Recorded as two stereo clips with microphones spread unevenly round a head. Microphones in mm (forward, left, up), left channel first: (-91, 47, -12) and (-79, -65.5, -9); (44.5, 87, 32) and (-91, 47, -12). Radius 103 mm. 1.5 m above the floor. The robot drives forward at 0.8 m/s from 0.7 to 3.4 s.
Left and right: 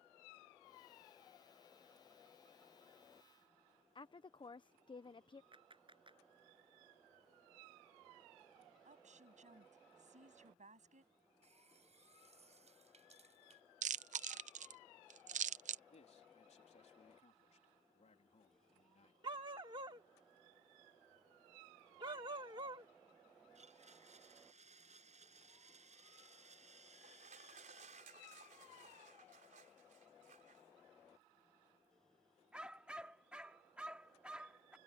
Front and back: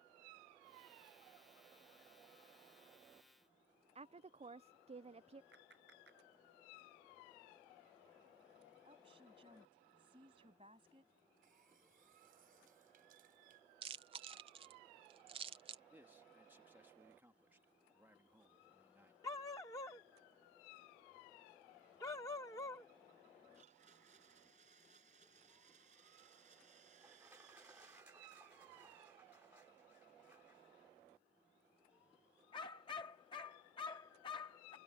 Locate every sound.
4.0 s a woman speaking: 145° left
5.5 s a clap: 130° right
8.8 s a woman speaking: 95° right
11.4 s a running tap: 105° right
13.8 s chewing: 100° right
15.9 s a man speaking: 120° left
19.2 s a dog barking: 35° right
23.6 s a blender: 105° right
27.0 s crushing: 80° right
32.5 s a dog barking: 5° right